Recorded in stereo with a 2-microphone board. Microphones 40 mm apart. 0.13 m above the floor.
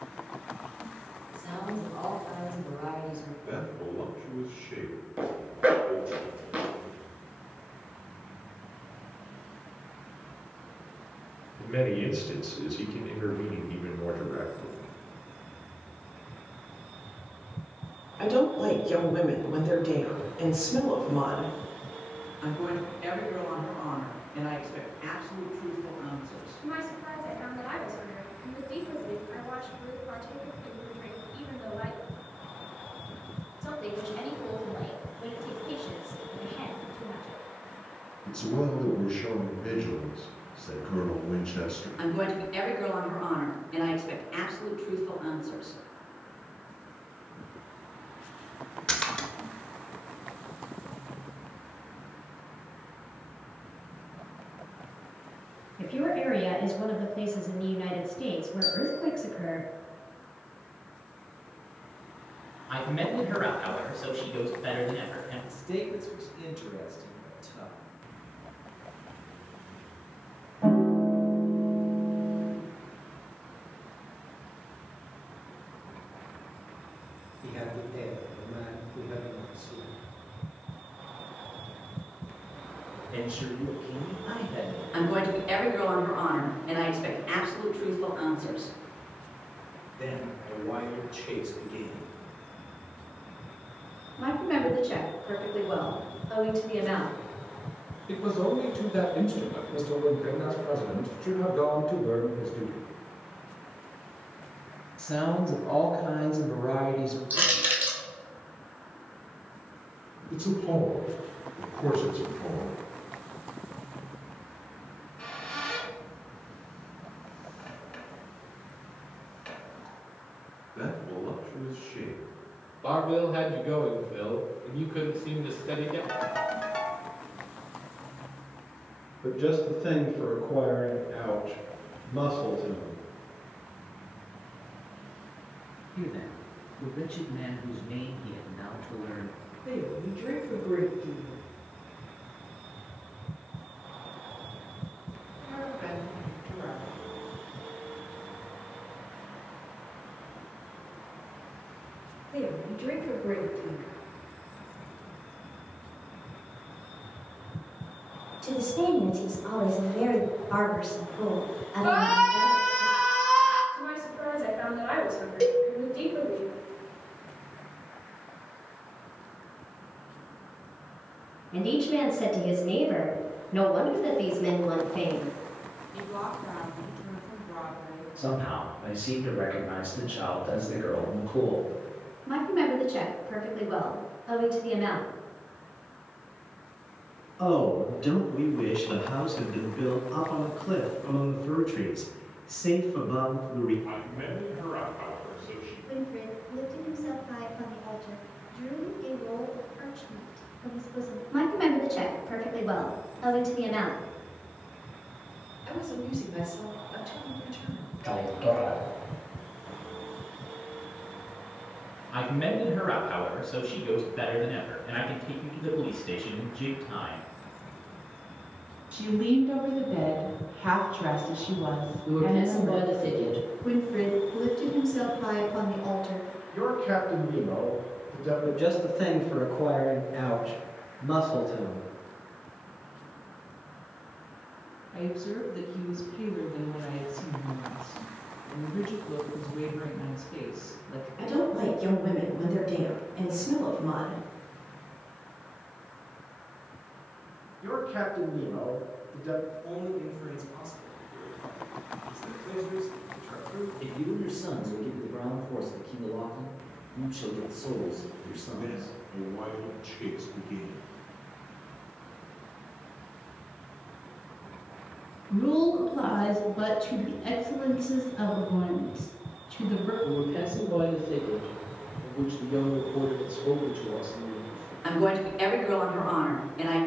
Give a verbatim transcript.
Sounds of all kinds and varieties are That voluptuous shape holds the tone. In many instances, he can intervene even more directly. I don't like young women when they're damp and smell of mud. I'm going to put every girl on her honor, and I expect absolute truthful answers. To my surprise, I found that I was heard, and with deeper relief, I watched Ruth partake of food or drink, even though I... Something which any fool can like, but it takes patience and a hen to match it. It's well that we're showing vigilance, said Colonel Winchester. I'm going to put every girl on her honor, and I expect absolute truthful answers. If your area is one of the places in the United States where earthquakes occur... I've amended her out, however, so she goes better than ever. And statements which interesting but tough. He had the air of a man who had not slept. Ensure your king? I had no... I'm going to put every girl on her honor, and I expect absolute truthful answers. Then a wild chase began. Mike remembered the check perfectly well, owing to the amount. It was only to that instrument Mister Lincoln, as president, should have gone to learn his duty. Sounds of all kinds and varieties of... It's a poem. Of course it's a poem. That voluptuous shape. Barville had you going, Phil, and you couldn't seem to steady down. But just the thing for acquiring, ouch, muscle tone. Here then, the wretched man whose name he had now to learn. They only drink a great deal. There have been interruptions. They only drink a great deal. To the Spaniards, he was always a very barbarousome fool. Ah! To my surprise, I found that I was heard, and with deep relief. And each man said to his neighbor, no wonder that these men won fame. A block down, he turned from Broadway. Somehow, I seemed to recognize the child as the girl in the pool. Mike remembered the check perfectly well, owing to the amount. Oh, don't we wish the house had been built up on a cliff among the fir trees, safe above the re- I've mended her up, however, so she... Winfried, lifting himself high upon the altar, drew a roll of parchment from his bosom. Mike remembered the check perfectly well, owing to the amount. I was amusing myself until you returned. Don't die. I've mended her up, however, so she goes better than ever, and I can take you to the police station in jig time. She leaned over the bed, half dressed as she was. We were passing by the thicket. Winfried lifted himself high upon the altar. You're Captain Nemo, the deputy. Just the thing for acquiring, ouch, muscle tone. I observed that he was paler than when I had seen him last, and the rigid look was wavering on his face, like... I don't like young women when they're damp and smell of mud. You're Captain Nemo, the deputy. Only inference possible, your Republic, is that pleasures which are fruit... If you and your sons will give me the brown horse of the King of Lachlan, you shall get the souls of your sons. Then a wild chase began. Rule applies but to the excellences of adornments, to the... We were passing by the thicket, of which the young reporter had spoken to us the evening before. I'm going to put every girl on her honor, and I...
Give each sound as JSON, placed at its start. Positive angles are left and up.
{"t": 1.3, "sound": "a woman speaking", "side_deg": -35, "distance_m": 2.0}
{"t": 3.5, "sound": "a man speaking", "side_deg": -40, "distance_m": 1.8}
{"t": 5.2, "sound": "a zipper", "side_deg": -40, "distance_m": 0.6}
{"t": 11.6, "sound": "a man speaking", "side_deg": -5, "distance_m": 1.2}
{"t": 18.2, "sound": "a woman speaking", "side_deg": -15, "distance_m": 1.4}
{"t": 22.4, "sound": "a woman speaking", "side_deg": -30, "distance_m": 1.5}
{"t": 26.6, "sound": "a woman speaking", "side_deg": -20, "distance_m": 1.2}
{"t": 33.6, "sound": "a woman speaking", "side_deg": -10, "distance_m": 1.0}
{"t": 38.2, "sound": "a man speaking", "side_deg": 15, "distance_m": 1.1}
{"t": 42.0, "sound": "a woman speaking", "side_deg": -5, "distance_m": 1.1}
{"t": 48.9, "sound": "a splash", "side_deg": 20, "distance_m": 0.6}
{"t": 55.8, "sound": "a woman speaking", "side_deg": 15, "distance_m": 1.1}
{"t": 58.6, "sound": "a bell", "side_deg": -20, "distance_m": 1.1}
{"t": 62.7, "sound": "a man speaking", "side_deg": -5, "distance_m": 1.4}
{"t": 65.5, "sound": "a man speaking", "side_deg": -20, "distance_m": 1.1}
{"t": 70.6, "sound": "a piano", "side_deg": -45, "distance_m": 1.4}
{"t": 77.4, "sound": "a man speaking", "side_deg": -40, "distance_m": 1.5}
{"t": 83.1, "sound": "a man speaking", "side_deg": -35, "distance_m": 1.5}
{"t": 84.9, "sound": "a woman speaking", "side_deg": -35, "distance_m": 1.9}
{"t": 90.0, "sound": "a man speaking", "side_deg": -20, "distance_m": 1.8}
{"t": 94.2, "sound": "a woman speaking", "side_deg": -5, "distance_m": 1.1}
{"t": 98.1, "sound": "a man speaking", "side_deg": 20, "distance_m": 1.1}
{"t": 105.0, "sound": "a woman speaking", "side_deg": 20, "distance_m": 1.5}
{"t": 107.3, "sound": "crushing", "side_deg": -50, "distance_m": 0.9}
{"t": 110.3, "sound": "a man speaking", "side_deg": -30, "distance_m": 2.0}
{"t": 114.9, "sound": "a squeak", "side_deg": 20, "distance_m": 1.1}
{"t": 120.8, "sound": "a man speaking", "side_deg": -25, "distance_m": 1.7}
{"t": 122.8, "sound": "a man speaking", "side_deg": -35, "distance_m": 1.9}
{"t": 126.1, "sound": "a ringtone", "side_deg": 20, "distance_m": 0.6}
{"t": 129.2, "sound": "a man speaking", "side_deg": 0, "distance_m": 1.5}
{"t": 135.9, "sound": "a man speaking", "side_deg": 20, "distance_m": 1.0}
{"t": 139.7, "sound": "a woman speaking", "side_deg": -35, "distance_m": 1.5}
{"t": 145.5, "sound": "a woman speaking", "side_deg": -30, "distance_m": 1.9}
{"t": 152.3, "sound": "a woman speaking", "side_deg": -50, "distance_m": 2.0}
{"t": 158.4, "sound": "a woman speaking", "side_deg": -10, "distance_m": 1.7}
{"t": 161.8, "sound": "a shout", "side_deg": -20, "distance_m": 1.1}
{"t": 163.7, "sound": "a woman speaking", "side_deg": -35, "distance_m": 1.6}
{"t": 165.4, "sound": "a cowbell", "side_deg": -5, "distance_m": 1.5}
{"t": 171.5, "sound": "a woman speaking", "side_deg": 10, "distance_m": 1.8}
{"t": 175.9, "sound": "a woman speaking", "side_deg": -20, "distance_m": 1.1}
{"t": 178.2, "sound": "a man speaking", "side_deg": -45, "distance_m": 1.9}
{"t": 182.3, "sound": "a woman speaking", "side_deg": -30, "distance_m": 1.7}
{"t": 187.4, "sound": "a man speaking", "side_deg": 10, "distance_m": 1.0}
{"t": 193.8, "sound": "a man speaking", "side_deg": -45, "distance_m": 1.9}
{"t": 195.9, "sound": "a woman speaking", "side_deg": 5, "distance_m": 1.6}
{"t": 201.3, "sound": "a woman speaking", "side_deg": -5, "distance_m": 1.1}
{"t": 205.7, "sound": "a woman speaking", "side_deg": -20, "distance_m": 1.8}
{"t": 208.0, "sound": "a man speaking", "side_deg": 5, "distance_m": 1.4}
{"t": 212.1, "sound": "a man speaking", "side_deg": 15, "distance_m": 1.5}
{"t": 218.9, "sound": "a woman speaking", "side_deg": -40, "distance_m": 1.3}
{"t": 222.1, "sound": "a woman speaking", "side_deg": -40, "distance_m": 1.5}
{"t": 223.6, "sound": "a woman speaking", "side_deg": 5, "distance_m": 1.2}
{"t": 226.5, "sound": "a man speaking", "side_deg": -25, "distance_m": 2.0}
{"t": 228.4, "sound": "a man speaking", "side_deg": -10, "distance_m": 1.5}
{"t": 234.9, "sound": "a woman speaking", "side_deg": 20, "distance_m": 1.3}
{"t": 241.2, "sound": "a woman speaking", "side_deg": -20, "distance_m": 1.3}
{"t": 247.6, "sound": "a man speaking", "side_deg": -35, "distance_m": 1.5}
{"t": 249.4, "sound": "a man speaking", "side_deg": -25, "distance_m": 1.7}
{"t": 253.8, "sound": "a man speaking", "side_deg": -20, "distance_m": 1.3}
{"t": 258.6, "sound": "a man speaking", "side_deg": -15, "distance_m": 1.1}
{"t": 265.3, "sound": "a woman speaking", "side_deg": 20, "distance_m": 1.1}
{"t": 270.0, "sound": "a woman speaking", "side_deg": -35, "distance_m": 1.9}
{"t": 274.8, "sound": "a woman speaking", "side_deg": -15, "distance_m": 1.5}